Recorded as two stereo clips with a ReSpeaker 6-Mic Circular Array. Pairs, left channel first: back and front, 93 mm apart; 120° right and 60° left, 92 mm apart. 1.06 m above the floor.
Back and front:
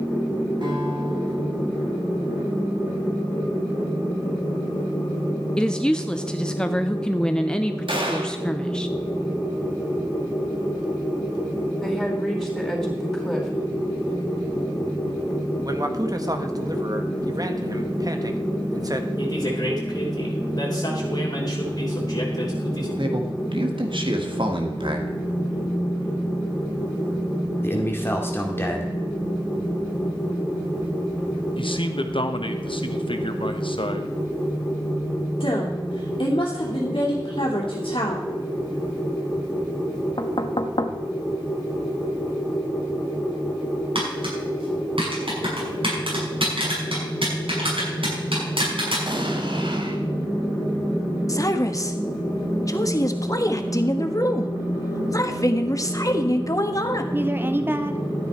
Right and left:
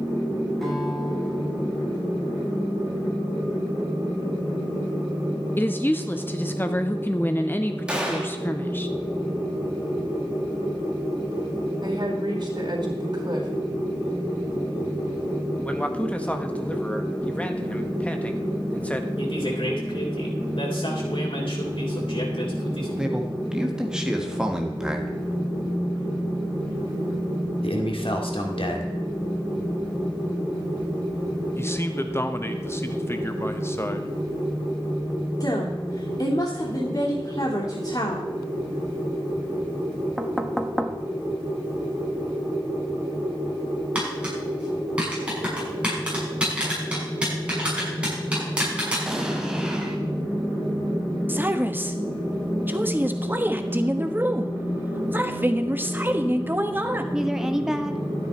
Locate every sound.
0.6 s a guitar: 30° right, 4.5 m
5.6 s a woman speaking: 115° right, 0.7 m
7.9 s a gunshot: 20° right, 2 m
11.8 s a woman speaking: 95° left, 3.5 m
15.6 s a man speaking: 45° right, 1.5 m
19.2 s a woman speaking: 135° right, 3.5 m
23.0 s a man speaking: 25° right, 1.6 m
27.6 s a man speaking: 115° right, 2.5 m
31.6 s a man speaking: straight behind, 1.2 m
35.4 s a woman speaking: 155° right, 3 m
40.2 s knocking: 150° left, 1.0 m
44.0 s tapping: 20° right, 6.5 m
49.1 s an explosion: 20° right, 1.9 m
51.3 s a woman speaking: 125° left, 1.3 m
57.1 s a woman speaking: 15° right, 0.6 m